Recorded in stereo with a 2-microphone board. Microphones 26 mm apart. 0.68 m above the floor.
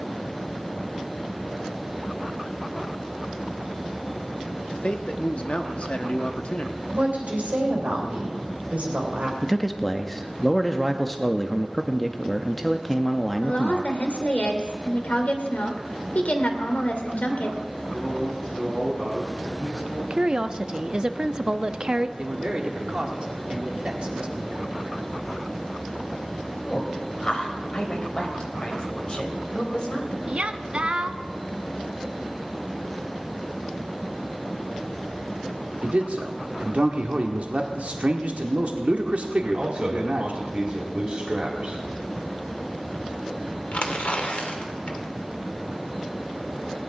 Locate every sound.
4.7 s a man speaking: 50° left (ahead or behind), 0.8 m
6.9 s a woman speaking: 65° right (ahead or behind), 3 m
9.4 s a man speaking: 5° left (ahead or behind), 0.8 m
13.4 s a woman speaking: 65° left (ahead or behind), 2 m
17.9 s a man speaking: 5° left (ahead or behind), 8.5 m
20.1 s a woman speaking: 35° right (ahead or behind), 0.5 m
22.2 s a man speaking: 40° right (ahead or behind), 1.8 m
26.6 s a woman speaking: 35° left (ahead or behind), 3 m
30.3 s a woman speaking: 45° right (ahead or behind), 0.6 m
35.8 s a man speaking: 55° right (ahead or behind), 1.2 m
39.4 s a man speaking: 40° right (ahead or behind), 2.5 m
43.7 s tearing paper: 60° left (ahead or behind), 1.6 m